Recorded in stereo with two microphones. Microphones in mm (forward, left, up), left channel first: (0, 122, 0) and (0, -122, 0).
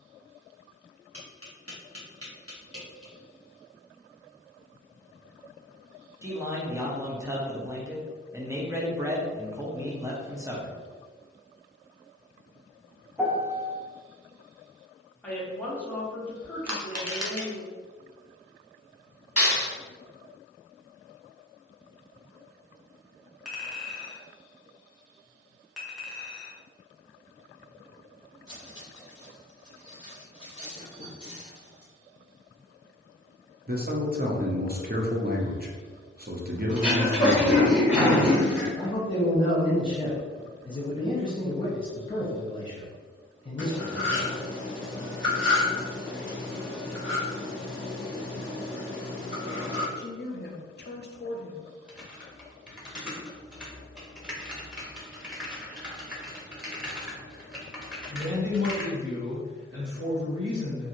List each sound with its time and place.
1.1 s tapping: 65° right (ahead or behind), 1.0 m
6.2 s a man speaking: 10° right (ahead or behind), 0.6 m
13.2 s a piano: 10° right (ahead or behind), 0.6 m
15.2 s a woman speaking: 5° left (ahead or behind), 1.0 m
16.7 s crushing: 85° right, 0.6 m
19.4 s a clap: 30° right (ahead or behind), 1.8 m
23.4 s a clink: centre (ahead or behind), 0.7 m
28.5 s cutlery clinking: 15° left (ahead or behind), 1.3 m
33.7 s a man speaking: 40° right (ahead or behind), 0.5 m
36.7 s throat clearing: 5° right (ahead or behind), 1.2 m
38.8 s a man speaking: 20° left (ahead or behind), 0.8 m
43.6 s cutlery clinking: 50° right (ahead or behind), 1.6 m
50.0 s a woman speaking: 45° left (ahead or behind), 0.5 m
51.9 s typing on a keyboard: 5° right (ahead or behind), 0.7 m
58.1 s a man speaking: 75° right (ahead or behind), 1.7 m